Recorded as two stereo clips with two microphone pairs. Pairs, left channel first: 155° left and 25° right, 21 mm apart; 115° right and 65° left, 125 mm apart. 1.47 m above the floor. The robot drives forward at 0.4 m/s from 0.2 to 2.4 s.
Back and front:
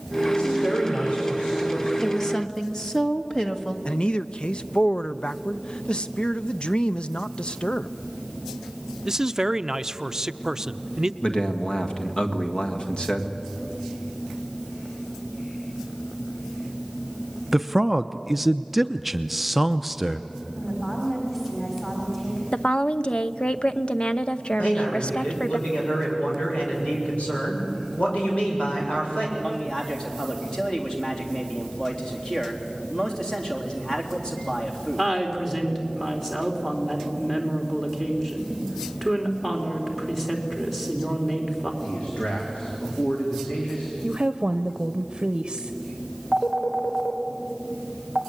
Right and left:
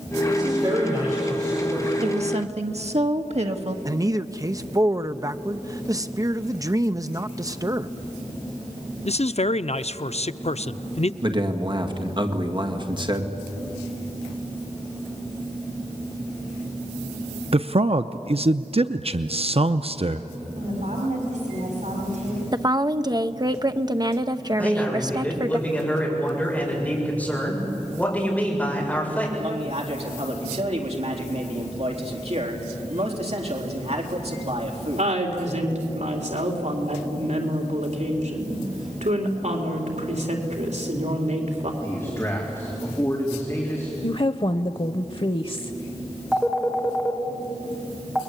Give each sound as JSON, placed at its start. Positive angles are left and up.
{"t": 0.3, "sound": "a man speaking", "azimuth_deg": 120, "distance_m": 4.5}
{"t": 2.0, "sound": "a woman speaking", "azimuth_deg": 85, "distance_m": 1.7}
{"t": 3.9, "sound": "a man speaking", "azimuth_deg": 120, "distance_m": 0.7}
{"t": 9.1, "sound": "a man speaking", "azimuth_deg": -90, "distance_m": 0.6}
{"t": 11.2, "sound": "a man speaking", "azimuth_deg": 115, "distance_m": 1.9}
{"t": 17.5, "sound": "a man speaking", "azimuth_deg": 55, "distance_m": 0.6}
{"t": 20.6, "sound": "a woman speaking", "azimuth_deg": 65, "distance_m": 4.5}
{"t": 22.5, "sound": "a woman speaking", "azimuth_deg": 120, "distance_m": 0.8}
{"t": 24.6, "sound": "a man speaking", "azimuth_deg": 165, "distance_m": 7.5}
{"t": 29.4, "sound": "a man speaking", "azimuth_deg": 95, "distance_m": 3.5}
{"t": 35.0, "sound": "a woman speaking", "azimuth_deg": 80, "distance_m": 4.0}
{"t": 41.8, "sound": "a man speaking", "azimuth_deg": 175, "distance_m": 3.5}
{"t": 44.0, "sound": "a woman speaking", "azimuth_deg": -70, "distance_m": 0.7}
{"t": 46.3, "sound": "a phone ringing", "azimuth_deg": 155, "distance_m": 3.5}